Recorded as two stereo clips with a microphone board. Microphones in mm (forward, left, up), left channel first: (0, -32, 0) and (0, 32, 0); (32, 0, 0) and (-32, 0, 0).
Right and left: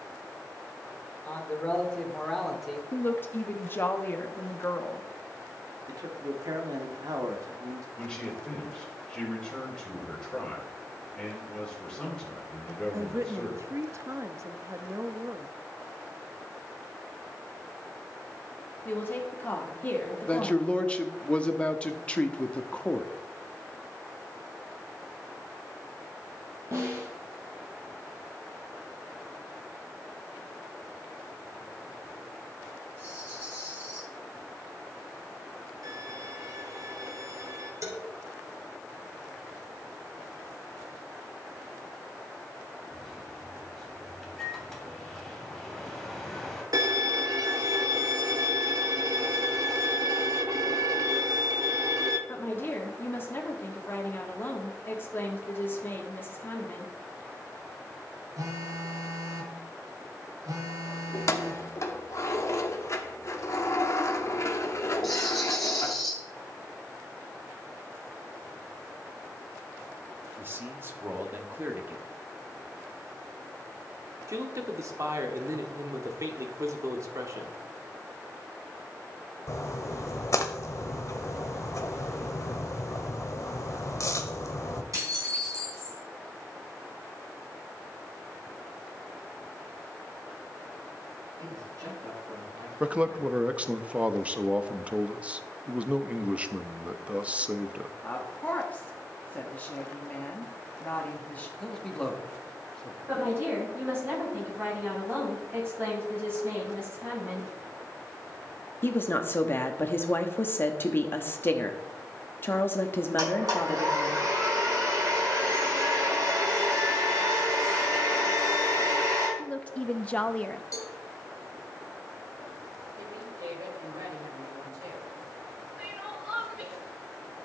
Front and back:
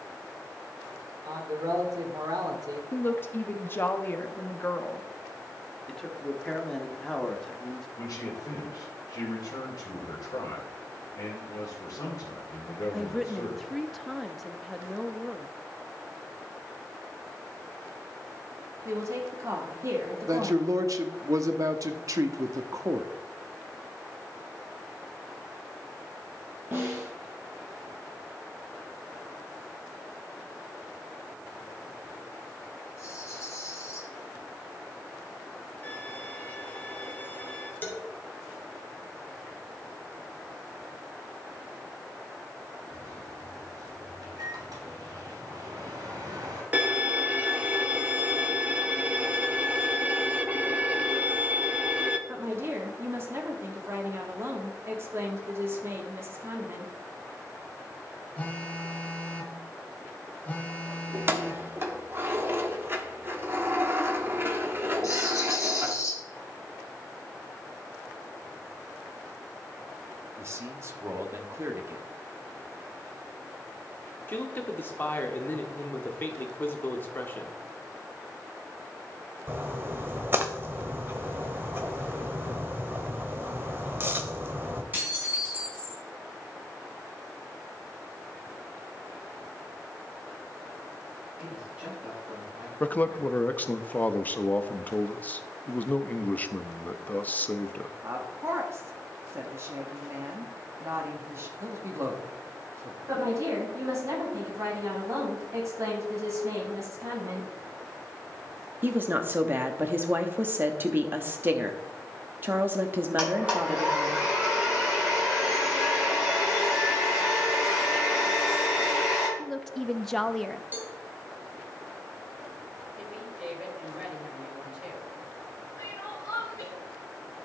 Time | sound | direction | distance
1.2 | a man speaking | 150° right | 1.9 m
2.9 | a woman speaking | 45° right | 0.9 m
5.9 | a man speaking | 80° left | 1.4 m
8.0 | a man speaking | 5° right | 2.5 m
12.9 | a woman speaking | 90° left | 0.7 m
18.9 | a woman speaking | 145° right | 2 m
20.3 | a man speaking | 160° right | 0.9 m
26.7 | a snare drum | 125° left | 4.5 m
33.0 | a rattle | 40° left | 4 m
35.8 | a violin | 60° left | 1.8 m
37.8 | a man speaking | 60° left | 3.5 m
42.9 | a microwave | 175° right | 3 m
46.7 | a violin | 115° left | 0.8 m
52.3 | a woman speaking | 135° right | 1.8 m
58.4 | a phone buzzing | 70° left | 1.8 m
61.1 | keys jangling | 125° right | 1.1 m
65.0 | a rattle | straight ahead | 1.7 m
70.4 | a man speaking | 140° left | 1.2 m
74.3 | a man speaking | 55° left | 1.5 m
79.5 | a splash | 125° right | 1.2 m
84.9 | dishes clattering | 120° left | 4.5 m
91.4 | a man speaking | 110° left | 6 m
92.8 | a man speaking | 40° left | 0.6 m
98.0 | a woman speaking | 150° right | 1.4 m
101.6 | a man speaking | 165° right | 1.4 m
103.1 | a woman speaking | 145° left | 5.5 m
108.8 | a woman speaking | 130° right | 1.1 m
113.2 | a blender | 110° left | 6 m
119.4 | a woman speaking | 75° right | 0.5 m
120.7 | a cowbell | 120° right | 1.9 m
123.0 | a woman speaking | 110° left | 3 m
125.8 | crying | 25° left | 3.5 m